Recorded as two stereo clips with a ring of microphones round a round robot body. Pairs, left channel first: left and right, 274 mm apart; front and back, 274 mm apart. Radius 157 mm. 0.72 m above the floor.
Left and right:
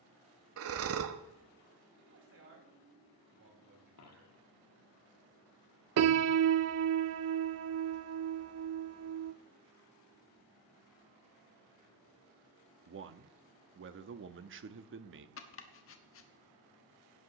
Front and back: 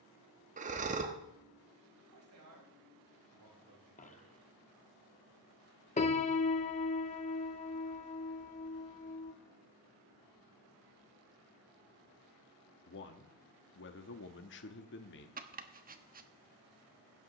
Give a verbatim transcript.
One, whether the woman should have been me.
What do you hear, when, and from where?
0.6 s breathing: 120° right, 0.9 m
1.9 s a man speaking: 140° right, 4.5 m
4.0 s a dropped coin: 65° left, 2 m
6.0 s a piano: 65° right, 0.5 m
12.9 s a man speaking: 45° right, 1.0 m
15.4 s chopping: 125° left, 1.1 m